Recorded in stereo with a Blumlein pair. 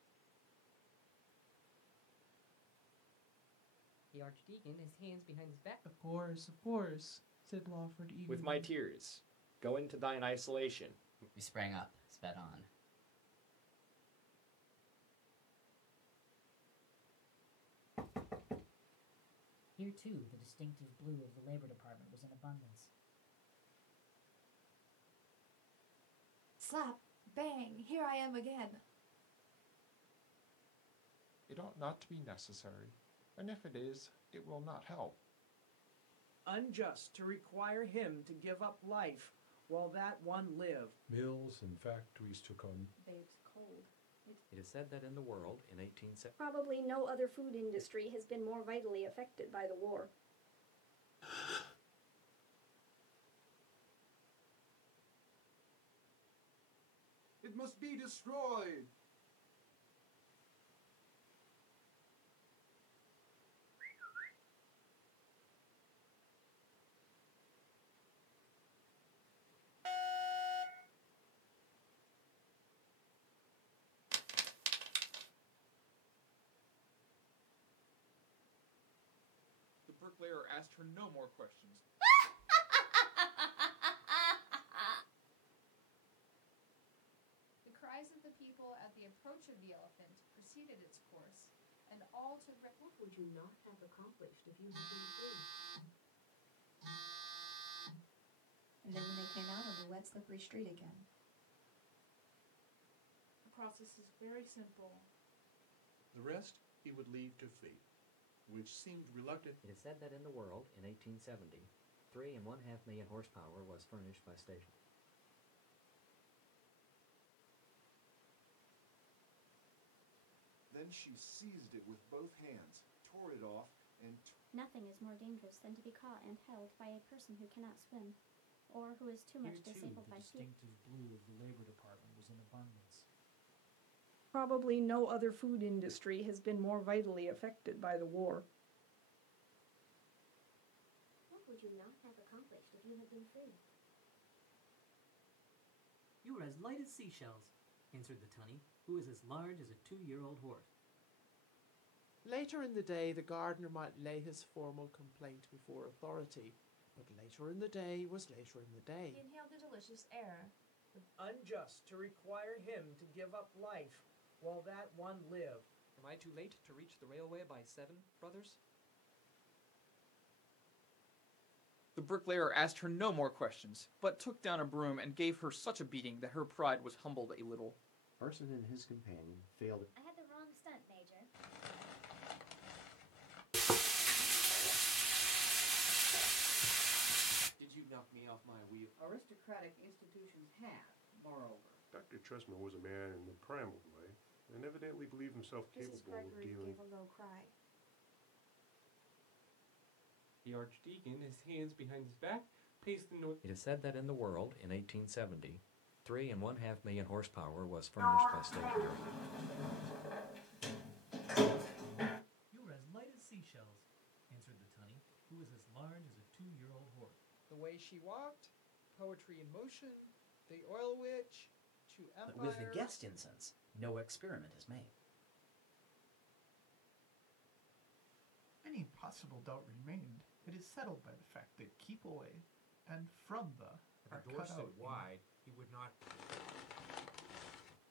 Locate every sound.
4.1 s a man speaking: 45° left, 0.7 m
5.8 s a woman speaking: 5° left, 0.9 m
8.3 s a man speaking: 20° right, 0.8 m
11.4 s a man speaking: 20° right, 1.3 m
18.0 s knocking: straight ahead, 0.9 m
19.8 s a man speaking: 30° left, 0.8 m
26.6 s a woman speaking: 50° right, 0.9 m
31.5 s a man speaking: 10° left, 0.8 m
36.5 s a woman speaking: 55° right, 0.7 m
41.1 s a man speaking: 50° left, 0.7 m
43.0 s a woman speaking: 65° right, 1.1 m
44.5 s a man speaking: 40° left, 0.6 m
46.4 s a woman speaking: 25° right, 1.0 m
51.2 s a gasp: 20° left, 0.6 m
57.4 s a man speaking: 50° right, 0.9 m
63.8 s a bird: 35° right, 1.2 m
69.8 s an alarm: 45° right, 1.0 m
74.1 s a pop: 55° right, 1.0 m
79.9 s a man speaking: 55° right, 0.7 m
82.0 s a giggle: 40° right, 0.6 m
87.7 s a woman speaking: 60° left, 0.9 m
92.8 s a woman speaking: 70° left, 0.8 m
94.7 s a phone buzzing: 35° right, 0.9 m
98.8 s a woman speaking: 40° right, 1.1 m
103.5 s a woman speaking: 65° right, 1.0 m
106.1 s a man speaking: 55° right, 0.9 m
109.6 s a man speaking: 10° right, 0.8 m
120.7 s a man speaking: 65° right, 0.8 m
124.5 s a woman speaking: 45° right, 0.9 m
129.4 s a man speaking: 45° right, 1.1 m
134.3 s a woman speaking: 40° right, 0.5 m
141.3 s a woman speaking: 65° right, 1.0 m
146.2 s a man speaking: 10° right, 1.2 m
152.2 s a woman speaking: 25° left, 0.6 m
159.1 s a woman speaking: 25° right, 1.3 m
161.2 s a woman speaking: 20° right, 1.1 m
166.0 s a man speaking: 10° right, 0.8 m
172.0 s a man speaking: 5° left, 0.5 m
178.2 s a man speaking: 55° left, 0.5 m
179.9 s a woman speaking: 45° right, 1.1 m
181.3 s crumpling: 40° left, 0.8 m
183.5 s frying: 15° right, 0.8 m
187.6 s a man speaking: 65° right, 0.8 m
189.0 s a man speaking: 55° right, 1.0 m
191.9 s a man speaking: 25° right, 0.9 m
195.8 s a woman speaking: 15° right, 1.2 m
200.4 s a man speaking: 45° right, 1.0 m
203.4 s a man speaking: 35° left, 0.7 m
208.0 s a sliding door: 10° left, 0.9 m
212.5 s a man speaking: 20° right, 1.3 m
217.5 s a woman speaking: 40° left, 0.7 m
222.3 s a man speaking: 15° right, 1.1 m
228.6 s a man speaking: 20° right, 1.3 m
234.1 s a man speaking: 15° right, 1.3 m
236.0 s crumpling: 30° left, 0.6 m